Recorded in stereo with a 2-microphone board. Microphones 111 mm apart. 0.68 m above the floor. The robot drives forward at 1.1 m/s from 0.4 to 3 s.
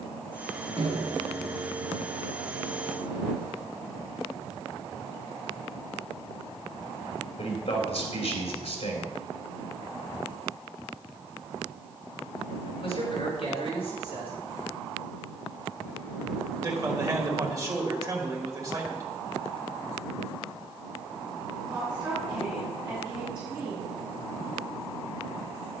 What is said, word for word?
But he thought the species extinct. Was your herb gathering a success? Dick felt the hand upon his shoulder trembling with excitement.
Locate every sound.
0.8 s a microwave: 60° right (ahead or behind), 1.3 m; by 3.6 s 25° right (ahead or behind), 2.5 m
7.4 s a man speaking: 70° left (ahead or behind), 3.5 m
12.8 s a man speaking: 55° left (ahead or behind), 6 m
16.6 s a man speaking: 30° right (ahead or behind), 2.5 m
21.7 s a woman speaking: 5° right (ahead or behind), 5 m